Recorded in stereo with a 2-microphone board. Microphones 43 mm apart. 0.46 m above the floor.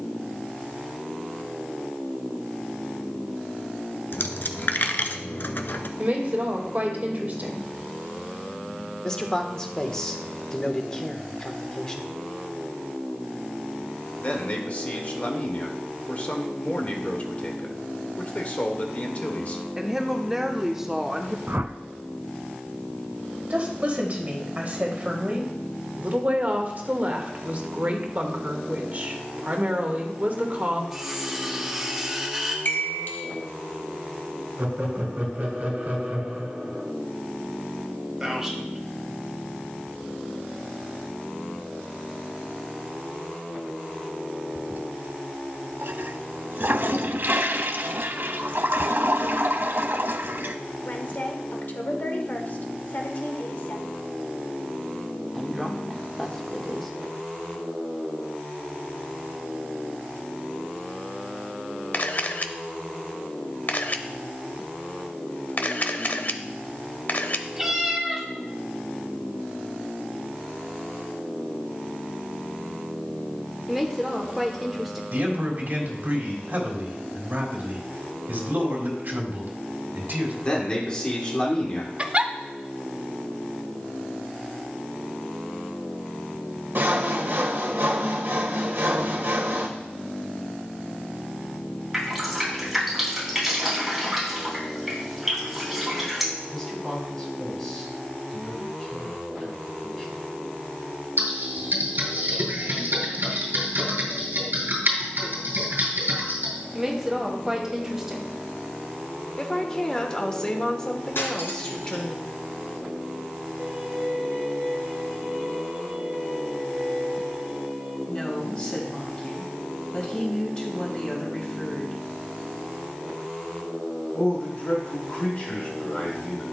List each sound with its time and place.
4.1 s a dropped coin: 60° left (ahead or behind), 0.6 m
6.0 s a woman speaking: 50° right (ahead or behind), 2.5 m
9.0 s a man speaking: 15° left (ahead or behind), 1.0 m
14.2 s a man speaking: 40° left (ahead or behind), 1.3 m
19.8 s a woman speaking: 15° right (ahead or behind), 0.7 m
21.5 s a whoosh: 45° right (ahead or behind), 0.6 m
23.5 s a woman speaking: 40° right (ahead or behind), 2 m
26.0 s a woman speaking: 45° right (ahead or behind), 1.3 m
30.9 s cutlery clinking: 10° right (ahead or behind), 2.5 m
32.6 s a chime: 60° left (ahead or behind), 1.3 m
34.6 s laughter: 40° right (ahead or behind), 5.5 m
38.2 s a man speaking: 10° right (ahead or behind), 2.5 m
44.5 s a toilet flushing: 60° right (ahead or behind), 0.6 m
50.8 s a woman speaking: 50° left (ahead or behind), 1.2 m
55.3 s a woman speaking: 5° left (ahead or behind), 1.0 m
61.9 s a camera shutter: 45° left (ahead or behind), 0.6 m
67.6 s a cat meowing: 15° right (ahead or behind), 2.0 m
73.7 s a woman speaking: 5° right (ahead or behind), 0.8 m
75.1 s a man speaking: 50° right (ahead or behind), 3.5 m
80.4 s a man speaking: 25° left (ahead or behind), 1.4 m
82.0 s a giggle: 35° right (ahead or behind), 0.8 m
86.8 s sawing: 65° right (ahead or behind), 1.2 m
91.9 s dripping: 5° right (ahead or behind), 3.5 m
96.5 s a man speaking: 10° left (ahead or behind), 4 m
101.2 s typing on a keyboard: 50° right (ahead or behind), 3.5 m
106.7 s a woman speaking: 10° right (ahead or behind), 2.0 m
109.4 s a woman speaking: 20° left (ahead or behind), 0.9 m
111.2 s cutlery clinking: 80° left, 3 m
113.6 s a violin: 20° right (ahead or behind), 3.5 m
118.1 s a woman speaking: 20° left (ahead or behind), 3 m
124.2 s a man speaking: 35° left (ahead or behind), 4.5 m